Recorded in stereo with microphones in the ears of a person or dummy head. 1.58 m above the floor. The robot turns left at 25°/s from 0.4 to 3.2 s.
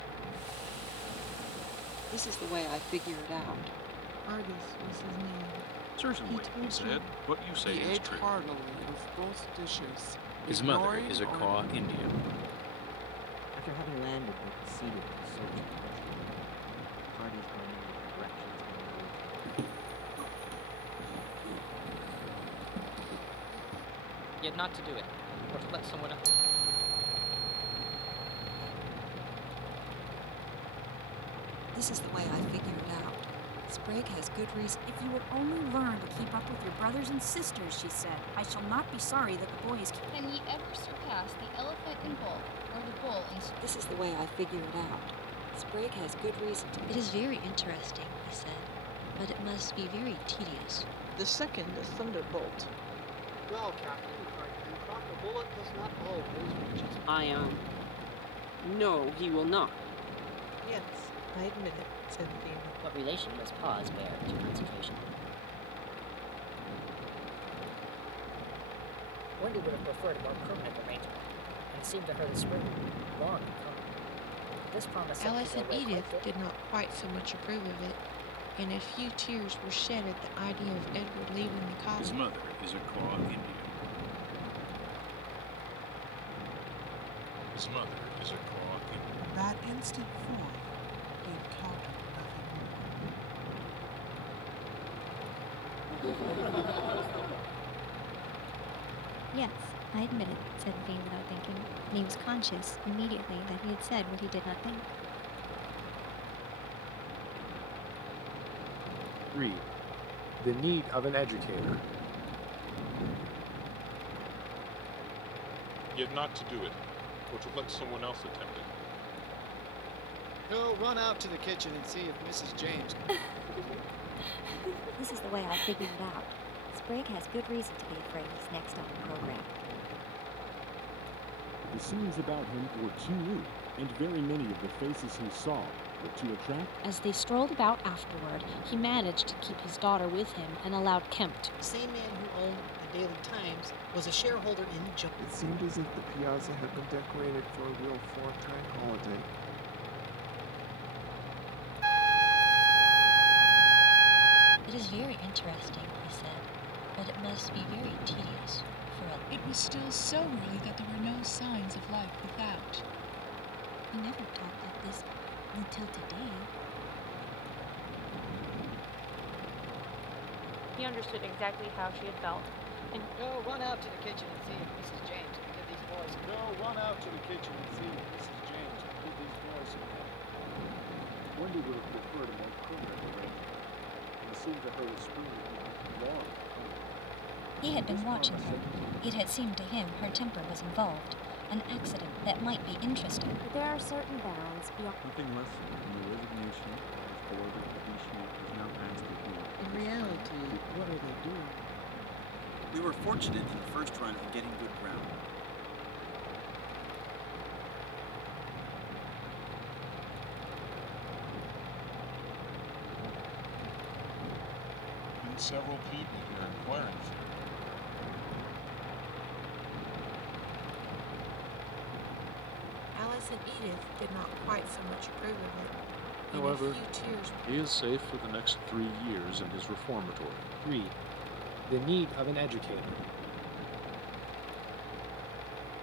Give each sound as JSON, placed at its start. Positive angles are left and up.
{"t": 2.1, "sound": "a woman speaking", "side_deg": 15}
{"t": 4.3, "sound": "a woman speaking", "side_deg": -60}
{"t": 6.0, "sound": "a man speaking", "side_deg": 75}
{"t": 7.7, "sound": "a woman speaking", "side_deg": -60}
{"t": 10.5, "sound": "a man speaking", "side_deg": 45}
{"t": 13.6, "sound": "a man speaking", "side_deg": 60}
{"t": 19.4, "sound": "footsteps", "side_deg": -45}
{"t": 24.4, "sound": "a man speaking", "side_deg": 5}
{"t": 26.2, "sound": "a chime", "side_deg": -85}
{"t": 31.8, "sound": "a woman speaking", "side_deg": -80}
{"t": 34.9, "sound": "a woman speaking", "side_deg": -60}
{"t": 40.1, "sound": "a woman speaking", "side_deg": 30}
{"t": 43.6, "sound": "a woman speaking", "side_deg": -30}
{"t": 46.9, "sound": "a woman speaking", "side_deg": 55}
{"t": 51.2, "sound": "a woman speaking", "side_deg": -20}
{"t": 53.5, "sound": "a man speaking", "side_deg": -5}
{"t": 57.1, "sound": "a man speaking", "side_deg": 70}
{"t": 60.6, "sound": "a woman speaking", "side_deg": 65}
{"t": 62.8, "sound": "a man speaking", "side_deg": -30}
{"t": 69.4, "sound": "a man speaking", "side_deg": -45}
{"t": 75.2, "sound": "a woman speaking", "side_deg": 50}
{"t": 82.0, "sound": "a man speaking", "side_deg": -45}
{"t": 87.5, "sound": "a man speaking", "side_deg": -60}
{"t": 89.2, "sound": "a woman speaking", "side_deg": -80}
{"t": 95.9, "sound": "laughter", "side_deg": 30}
{"t": 99.3, "sound": "a woman speaking", "side_deg": 60}
{"t": 109.3, "sound": "a man speaking", "side_deg": -15}
{"t": 116.0, "sound": "a man speaking", "side_deg": -5}
{"t": 120.5, "sound": "a man speaking", "side_deg": -60}
{"t": 123.1, "sound": "a giggle", "side_deg": -10}
{"t": 125.0, "sound": "a woman speaking", "side_deg": 15}
{"t": 131.6, "sound": "a man speaking", "side_deg": -25}
{"t": 136.8, "sound": "a woman speaking", "side_deg": 30}
{"t": 141.6, "sound": "a man speaking", "side_deg": 75}
{"t": 145.2, "sound": "a woman speaking", "side_deg": -55}
{"t": 151.8, "sound": "a flute", "side_deg": -20}
{"t": 154.7, "sound": "a woman speaking", "side_deg": 30}
{"t": 159.3, "sound": "a woman speaking", "side_deg": 50}
{"t": 163.9, "sound": "a woman speaking", "side_deg": 50}
{"t": 170.8, "sound": "a woman speaking", "side_deg": 10}
{"t": 173.2, "sound": "a man speaking", "side_deg": 5}
{"t": 176.3, "sound": "a man speaking", "side_deg": 40}
{"t": 181.3, "sound": "a man speaking", "side_deg": -55}
{"t": 187.6, "sound": "a woman speaking", "side_deg": 30}
{"t": 193.4, "sound": "a woman speaking", "side_deg": 20}
{"t": 195.0, "sound": "a man speaking", "side_deg": 70}
{"t": 199.6, "sound": "a man speaking", "side_deg": 60}
{"t": 202.7, "sound": "a man speaking", "side_deg": -65}
{"t": 215.2, "sound": "a man speaking", "side_deg": 35}
{"t": 222.9, "sound": "a woman speaking", "side_deg": -60}
{"t": 226.3, "sound": "a man speaking", "side_deg": -20}
{"t": 230.7, "sound": "a man speaking", "side_deg": -60}